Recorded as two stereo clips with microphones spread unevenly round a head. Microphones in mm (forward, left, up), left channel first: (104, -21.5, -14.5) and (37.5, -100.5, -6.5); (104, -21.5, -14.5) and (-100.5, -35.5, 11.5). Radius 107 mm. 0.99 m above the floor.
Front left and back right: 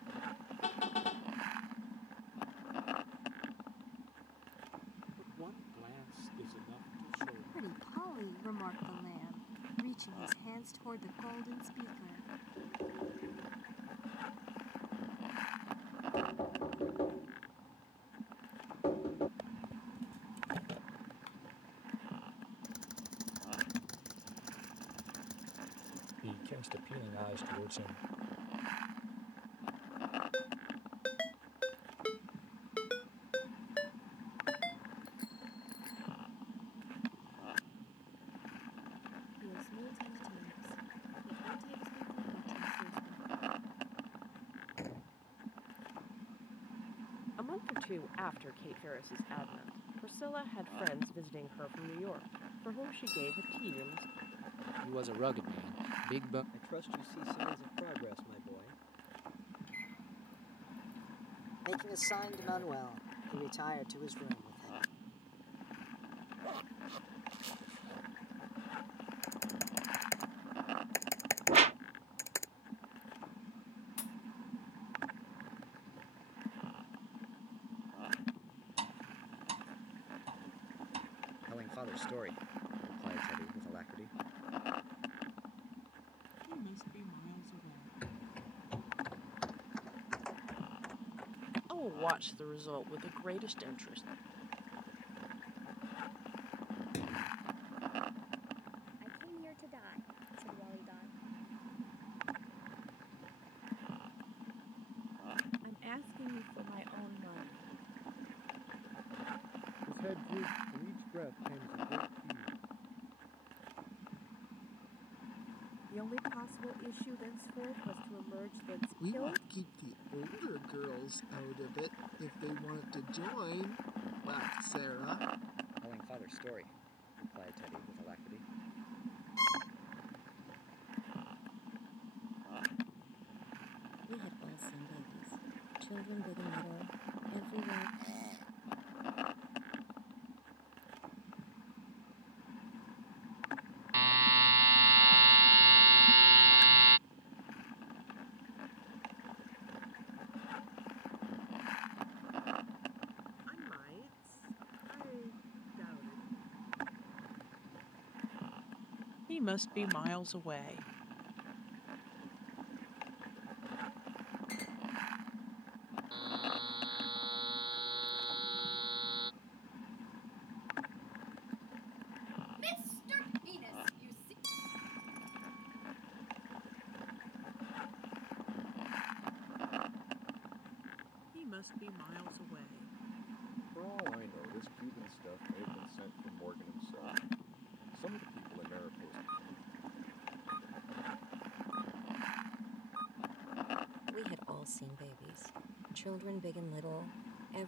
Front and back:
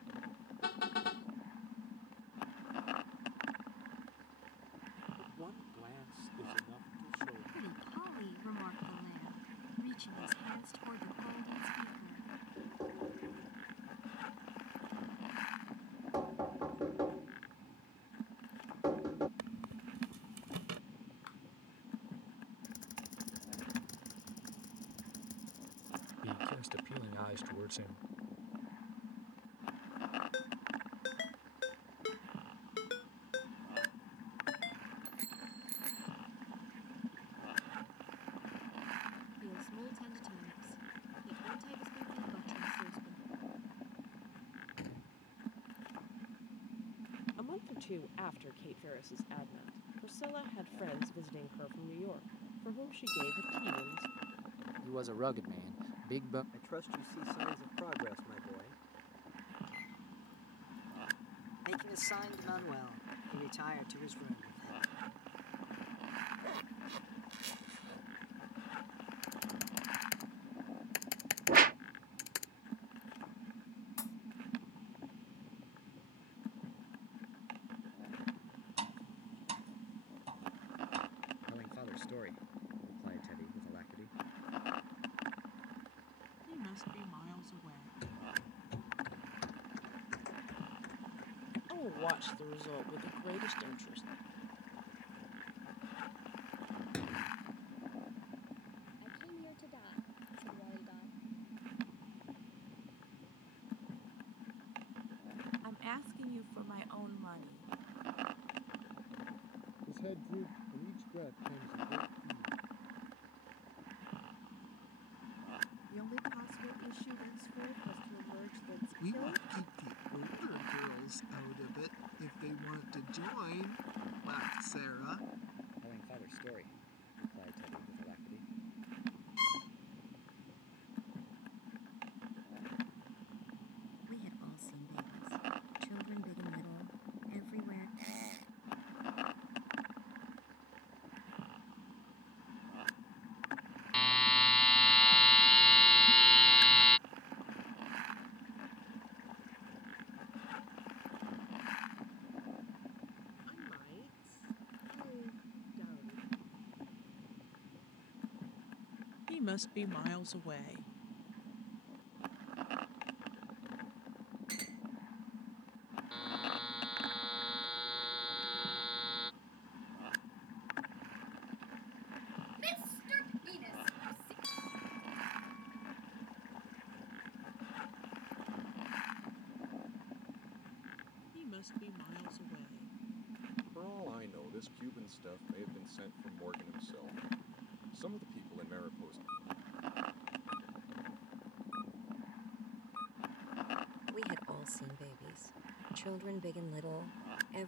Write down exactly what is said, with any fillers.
One glance is enough to show. Pretty Polly, remarked the lamb, reaching his hands toward the golden speaker. He cast appealing eyes towards him. A month or two after Kate Ferris's advent, Priscilla had friends visiting her from New York, for whom she gave a tea and... He was a rugged man, big bu- I trust you see signs of progress, my boy. Making a sign to Manuel, he retired to his room with him. Telling father's story, replied Teddy with alacrity. He must be miles away. I will watch the result with the greatest interest. I came here to die, said Wally Don. I'm asking you for my own money. His head drooped, and each breath came as a great heave. The only possible issue thenceforth was to emerge thence. We will keep the older girls out of it if they want to join, laughed Sarah. Telling father's story, replied Teddy with alacrity. We had all seen babies, children big and little, everywhere. He must be miles away. Mister Penis, you see. He must be miles away. For all I know, this Cuban stuff may have been sent from Morgan himself. Some of the people in Mariposa. We had all seen babies, children big and little, every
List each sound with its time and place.
0.6 s a car horn: 55° left
5.2 s a man speaking: 110° right
7.5 s a woman speaking: 10° right
12.6 s knocking: 110° left
19.4 s a squeak: 170° left
21.3 s a clap: 45° left
22.6 s typing on a keyboard: 50° right
26.2 s a man speaking: 150° right
30.3 s a ringtone: 30° right
35.0 s a bicycle bell: 120° left
39.4 s a woman speaking: 100° left
44.8 s a door slam: 15° right
47.4 s a woman speaking: 10° right
53.1 s a bell: 90° left
54.8 s a man speaking: 100° right
56.5 s a man speaking: 85° left
59.7 s a microwave: 25° right
61.6 s a man speaking: straight ahead
66.4 s a zipper: 155° right
69.2 s typing on a keyboard: 15° right
71.5 s a whoosh: 130° right
74.0 s a pop: 80° left
78.8 s tapping: 115° right
81.5 s a man speaking: 40° right
86.5 s a woman speaking: 95° left
88.0 s running footsteps: 15° right; by 91.6 s 35° right
91.7 s a woman speaking: 50° right
96.9 s a thud: 90° left
99.0 s a woman speaking: 65° right
105.6 s a woman speaking: 165° right
109.9 s a man speaking: 60° right
115.9 s a woman speaking: 20° right
119.0 s a woman speaking: 10° left
125.8 s a man speaking: 50° right
129.4 s a violin: 10° right
134.0 s a woman speaking: 15° left
138.0 s a squeak: 165° right
143.9 s a buzzer: 90° right
153.5 s a woman speaking: 60° right
159.3 s a woman speaking: 30° right
164.5 s a clink: 115° left
166.1 s a buzzer: 90° right
172.6 s a shout: 125° right
174.4 s a bell: 85° right
181.3 s a woman speaking: 60° right
183.8 s a man speaking: 110° left
189.3 s a camera shutter: 75° right
194.1 s a woman speaking: 125° right